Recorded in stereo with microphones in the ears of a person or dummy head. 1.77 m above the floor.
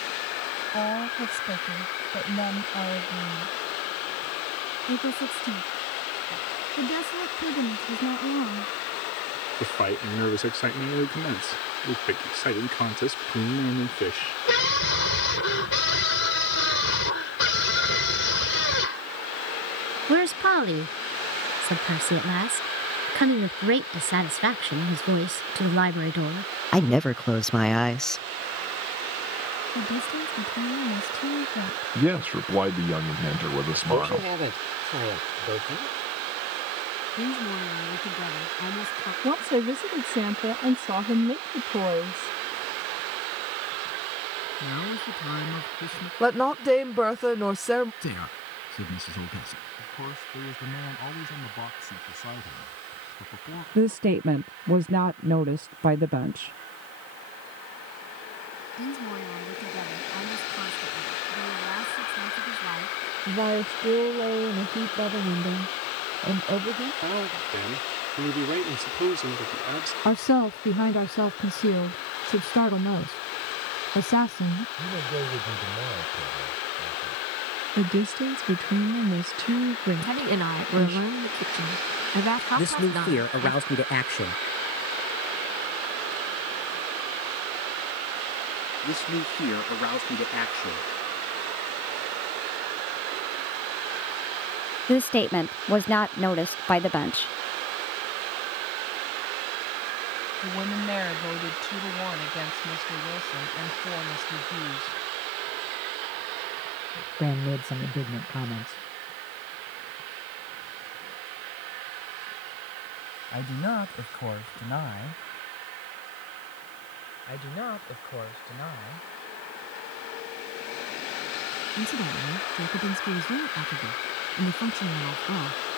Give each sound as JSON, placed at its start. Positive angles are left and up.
{"t": 0.7, "sound": "a woman speaking", "side_deg": 30}
{"t": 4.9, "sound": "a woman speaking", "side_deg": 85}
{"t": 9.6, "sound": "a man speaking", "side_deg": 40}
{"t": 14.5, "sound": "a scream", "side_deg": 60}
{"t": 20.1, "sound": "a woman speaking", "side_deg": -60}
{"t": 26.7, "sound": "a man speaking", "side_deg": 0}
{"t": 29.8, "sound": "a woman speaking", "side_deg": 65}
{"t": 31.9, "sound": "a man speaking", "side_deg": -10}
{"t": 33.7, "sound": "a man speaking", "side_deg": -35}
{"t": 37.2, "sound": "a woman speaking", "side_deg": 35}
{"t": 39.2, "sound": "a woman speaking", "side_deg": -25}
{"t": 44.6, "sound": "a man speaking", "side_deg": 85}
{"t": 46.2, "sound": "a woman speaking", "side_deg": 0}
{"t": 48.0, "sound": "a man speaking", "side_deg": 70}
{"t": 49.8, "sound": "a man speaking", "side_deg": 45}
{"t": 53.8, "sound": "a woman speaking", "side_deg": -45}
{"t": 58.8, "sound": "a woman speaking", "side_deg": 75}
{"t": 63.3, "sound": "a woman speaking", "side_deg": -25}
{"t": 67.0, "sound": "a man speaking", "side_deg": -40}
{"t": 70.0, "sound": "a woman speaking", "side_deg": 85}
{"t": 74.8, "sound": "a man speaking", "side_deg": -30}
{"t": 77.8, "sound": "a woman speaking", "side_deg": -50}
{"t": 80.0, "sound": "a woman speaking", "side_deg": -80}
{"t": 82.6, "sound": "a man speaking", "side_deg": 50}
{"t": 88.8, "sound": "a man speaking", "side_deg": 65}
{"t": 94.9, "sound": "a woman speaking", "side_deg": 5}
{"t": 100.4, "sound": "a woman speaking", "side_deg": 0}
{"t": 107.2, "sound": "a man speaking", "side_deg": 5}
{"t": 113.3, "sound": "a man speaking", "side_deg": 55}
{"t": 117.3, "sound": "a man speaking", "side_deg": 45}
{"t": 121.8, "sound": "a woman speaking", "side_deg": 65}